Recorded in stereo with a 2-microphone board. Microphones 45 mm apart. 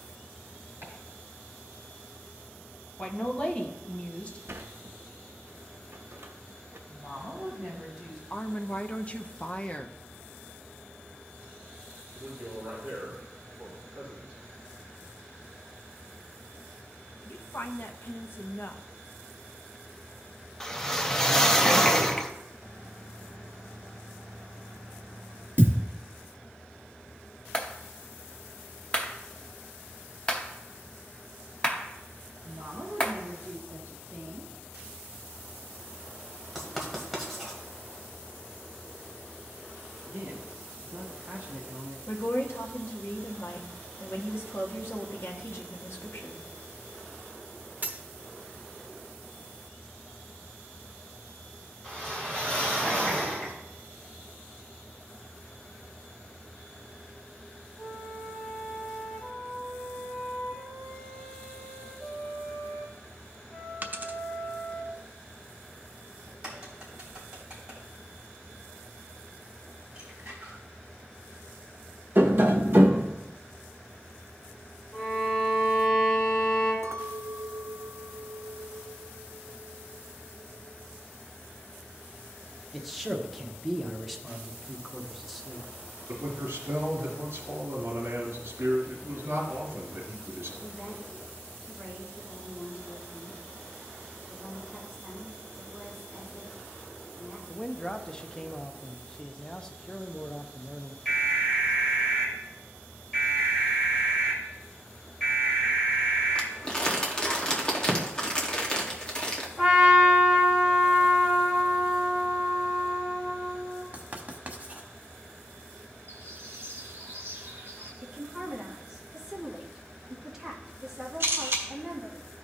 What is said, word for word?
Quite an old lady, he mused. Mama would never do. Armin, why don't you fire? We'll go right there for cousins. You find that penance enough. Mama would never do such a thing. Yeah, not passionate moment. Grigori taught him to read and write, and when he was twelve years old, began teaching him the scripture. It surely can't be I responded three quarters asleep. The winter spell had once fallen on a man's spirit. It was not often that he could escape. That raised the only one to him. But when he touched them, it was as if the wind dropped as she came off, and she is now securely moored off the Myrtle. It can harmonize, assimilate, and protect the several parts and members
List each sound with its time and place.
0.8 s chopping: 60° right (ahead or behind), 3 m
3.0 s a woman speaking: 25° left (ahead or behind), 1.1 m
4.5 s a sliding door: 65° right (ahead or behind), 0.5 m
6.9 s a woman speaking: 10° right (ahead or behind), 4.5 m
8.3 s a woman speaking: 30° left (ahead or behind), 0.5 m
12.1 s a man speaking: 15° right (ahead or behind), 3 m
17.2 s a woman speaking: 50° left (ahead or behind), 0.6 m
20.6 s a whoosh: 10° left (ahead or behind), 0.6 m
22.6 s a microwave: 10° left (ahead or behind), 1.6 m
25.6 s a thud: 45° right (ahead or behind), 1.3 m
27.5 s a clap: 25° left (ahead or behind), 0.8 m
32.4 s a woman speaking: 45° right (ahead or behind), 1.9 m
36.5 s writing: 5° left (ahead or behind), 1.6 m
40.0 s a man speaking: 45° right (ahead or behind), 1.2 m
42.1 s a woman speaking: 65° left (ahead or behind), 1.4 m
47.8 s a dropped coin: 40° right (ahead or behind), 0.7 m
51.8 s a whoosh: 20° left (ahead or behind), 3.5 m
57.8 s a flute: 30° left (ahead or behind), 2.0 m
63.8 s a dropped coin: 40° right (ahead or behind), 0.5 m
66.3 s a crack: 20° right (ahead or behind), 3.5 m
72.2 s tapping: 50° right (ahead or behind), 1.3 m
74.9 s a violin: 25° left (ahead or behind), 3 m
76.8 s a clink: 85° right, 0.5 m
82.7 s a man speaking: centre (ahead or behind), 0.9 m
86.1 s a man speaking: 70° right (ahead or behind), 2.5 m
90.6 s a woman speaking: centre (ahead or behind), 2.5 m
97.5 s a man speaking: 15° left (ahead or behind), 0.6 m
101.0 s an alarm: 10° left (ahead or behind), 3.5 m
106.3 s crumpling: 20° left (ahead or behind), 1.3 m
109.6 s a trumpet: 10° right (ahead or behind), 2 m
113.9 s writing: 35° right (ahead or behind), 0.9 m
116.1 s a bird: 60° right (ahead or behind), 1.6 m
118.0 s a woman speaking: 10° right (ahead or behind), 1.7 m
121.2 s a camera shutter: 60° right (ahead or behind), 1.4 m